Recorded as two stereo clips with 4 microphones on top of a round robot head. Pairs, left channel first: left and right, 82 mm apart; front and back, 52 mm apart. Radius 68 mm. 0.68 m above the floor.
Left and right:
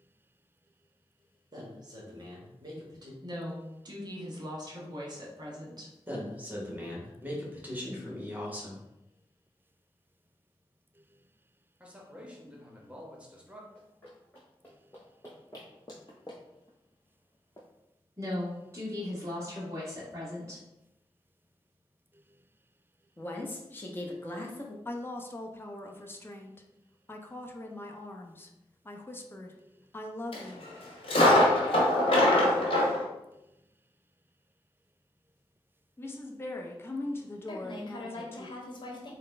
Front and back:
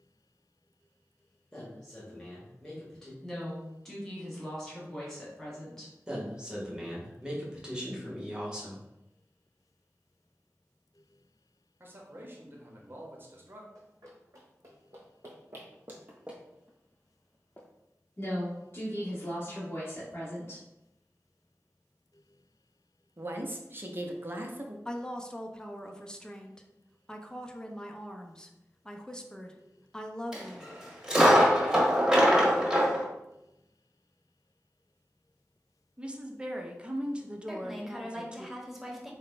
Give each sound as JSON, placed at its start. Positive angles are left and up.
{"t": 1.5, "sound": "a man speaking", "azimuth_deg": -75, "distance_m": 1.1}
{"t": 3.2, "sound": "a woman speaking", "azimuth_deg": -80, "distance_m": 1.3}
{"t": 6.1, "sound": "a man speaking", "azimuth_deg": -130, "distance_m": 1.1}
{"t": 11.8, "sound": "a man speaking", "azimuth_deg": -160, "distance_m": 0.9}
{"t": 13.8, "sound": "running footsteps", "azimuth_deg": 165, "distance_m": 1.7}
{"t": 18.2, "sound": "a woman speaking", "azimuth_deg": -40, "distance_m": 1.7}
{"t": 23.2, "sound": "a woman speaking", "azimuth_deg": 150, "distance_m": 0.7}
{"t": 24.9, "sound": "a woman speaking", "azimuth_deg": 60, "distance_m": 0.6}
{"t": 30.3, "sound": "a dropped coin", "azimuth_deg": 105, "distance_m": 1.4}
{"t": 36.0, "sound": "a woman speaking", "azimuth_deg": 125, "distance_m": 0.5}
{"t": 37.5, "sound": "a woman speaking", "azimuth_deg": 95, "distance_m": 1.2}